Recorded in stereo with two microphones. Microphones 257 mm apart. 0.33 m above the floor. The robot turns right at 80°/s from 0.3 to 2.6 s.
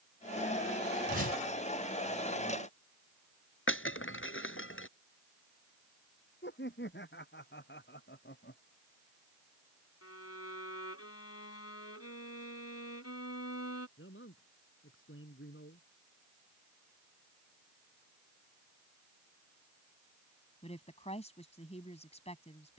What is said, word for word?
The monk! Exclaimed Grimaud. But if the Christ which the Hebrews expected was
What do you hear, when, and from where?
1.1 s a whoosh: 60° left (ahead or behind)
3.7 s breaking glass: 55° left (ahead or behind)
6.4 s laughter: 45° left (ahead or behind)
10.0 s a violin: 70° left (ahead or behind)
14.0 s a man speaking: 55° left (ahead or behind)
20.6 s a woman speaking: 25° left (ahead or behind)